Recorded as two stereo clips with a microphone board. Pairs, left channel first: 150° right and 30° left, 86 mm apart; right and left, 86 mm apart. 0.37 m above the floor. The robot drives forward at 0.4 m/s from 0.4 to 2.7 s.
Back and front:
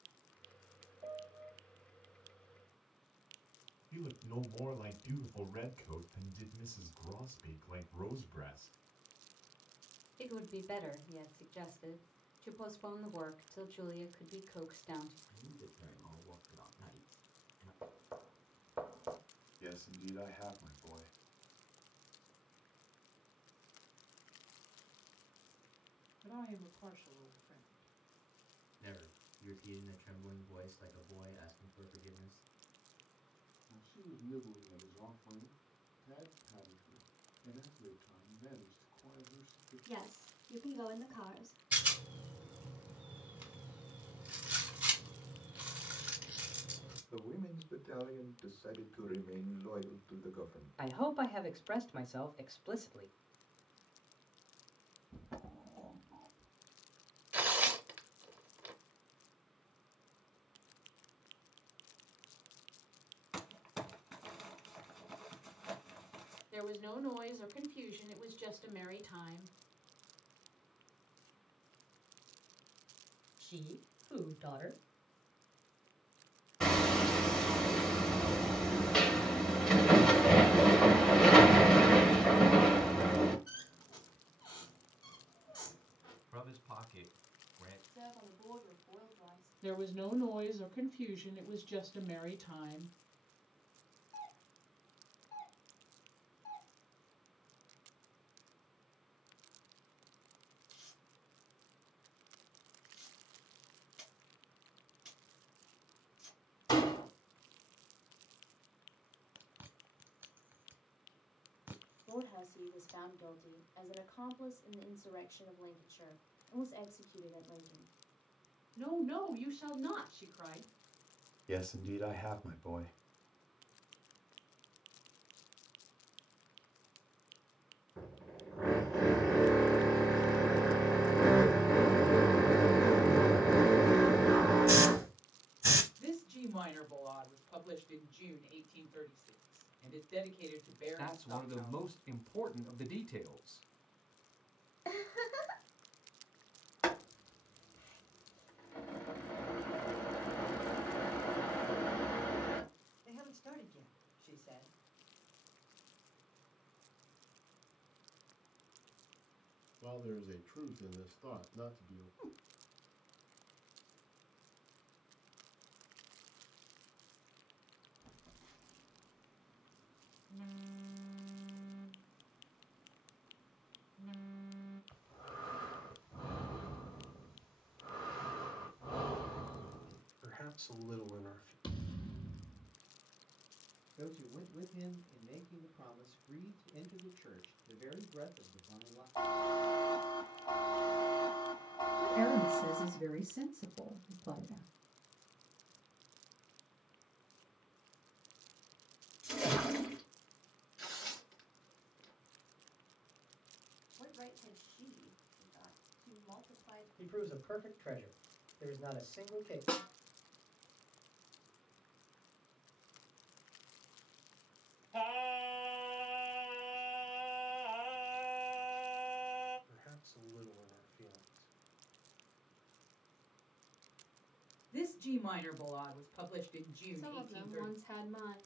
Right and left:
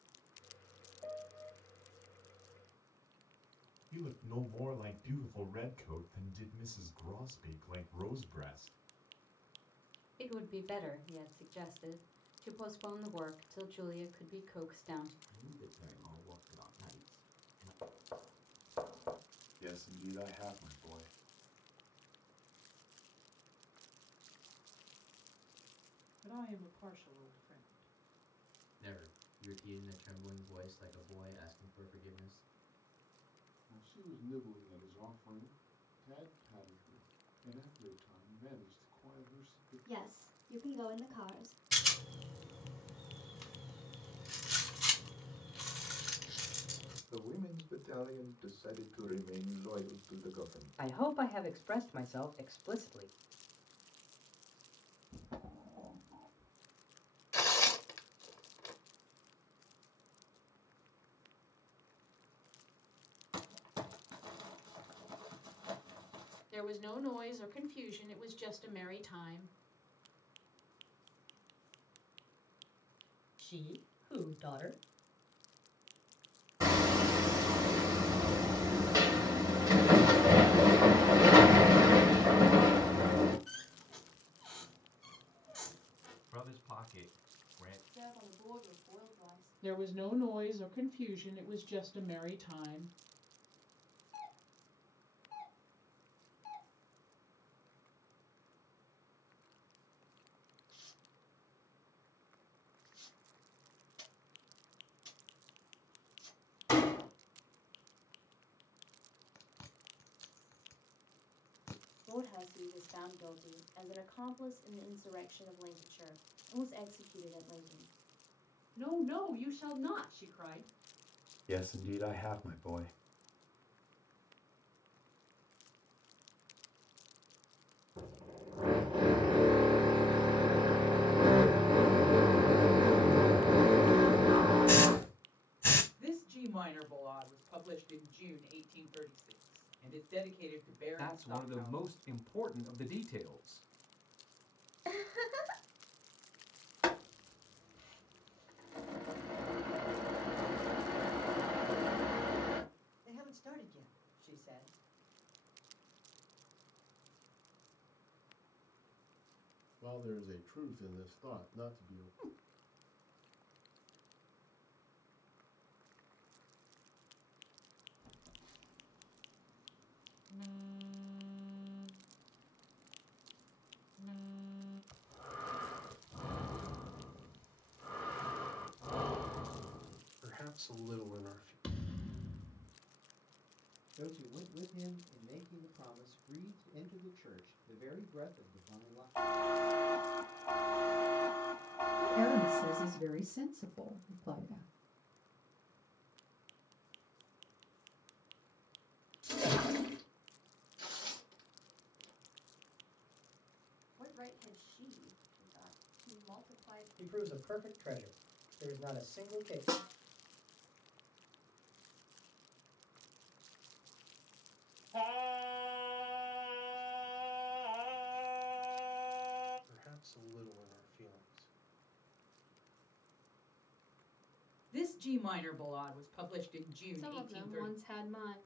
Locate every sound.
1.0 s a piano: 30° left, 0.6 m; by 1.5 s 45° left, 0.5 m
3.9 s a man speaking: 145° left, 3 m
10.2 s a woman speaking: 155° left, 1.1 m
15.3 s a man speaking: 145° left, 3 m
17.8 s knocking: 65° left, 0.5 m
19.6 s a man speaking: 140° left, 1.8 m
26.2 s a woman speaking: 145° left, 2.5 m
28.8 s a man speaking: 150° left, 3 m
33.7 s a man speaking: 160° left, 2.0 m
39.9 s a woman speaking: 120° left, 2.5 m
41.7 s a rattle: straight ahead, 0.9 m
47.1 s a man speaking: 150° left, 2 m
50.8 s a man speaking: 75° right, 0.8 m
55.1 s footsteps: 125° left, 1.9 m; by 56.5 s 60° left, 0.5 m
57.3 s tearing paper: 35° right, 0.5 m
63.3 s crumpling: 120° left, 0.8 m
66.5 s a woman speaking: 15° right, 0.9 m
73.4 s a woman speaking: 35° right, 1.0 m
76.6 s hammering: 130° left, 1.1 m
83.5 s a squeak: 175° right, 1.5 m
86.3 s a man speaking: 35° right, 1.1 m
87.9 s a woman speaking: 130° left, 2.5 m
89.6 s a woman speaking: 115° left, 1.7 m
94.1 s a doorbell: 125° right, 1.7 m
100.7 s tearing paper: 115° left, 2.5 m
106.7 s a door slam: 135° right, 1.3 m
109.3 s chewing: 35° right, 0.7 m
112.1 s a woman speaking: 130° right, 1.3 m
118.8 s a woman speaking: 95° left, 0.9 m
121.5 s a man speaking: 85° right, 0.8 m
128.0 s a drill: 120° left, 2.5 m
134.7 s a hiss: 25° right, 0.6 m
136.0 s a woman speaking: 110° left, 1.5 m
141.0 s a man speaking: 80° right, 1.0 m
144.8 s a giggle: 155° left, 0.9 m
146.8 s boiling: 150° left, 1.6 m
153.1 s a man speaking: 135° left, 2 m
159.8 s a man speaking: 105° left, 1.2 m
162.2 s a cat meowing: 165° left, 0.6 m
168.0 s a phone buzzing: 115° left, 1.5 m
174.9 s breathing: 140° right, 1.6 m
180.2 s a man speaking: 155° left, 0.9 m
181.6 s a thud: 165° right, 0.9 m
184.0 s a man speaking: 105° left, 2.0 m
189.2 s a buzzer: 145° right, 0.9 m
192.0 s a woman speaking: 100° left, 1.3 m
199.2 s a splash: 110° left, 2.5 m
200.8 s tearing paper: 115° left, 2.5 m
204.0 s a woman speaking: 145° left, 2.5 m
207.0 s a man speaking: 140° left, 1.9 m
209.7 s a snare drum: 135° left, 0.7 m
214.9 s singing: 115° left, 1.2 m
219.7 s a man speaking: 170° right, 1.4 m
224.7 s a woman speaking: straight behind, 1.4 m
227.0 s a woman speaking: 160° right, 1.1 m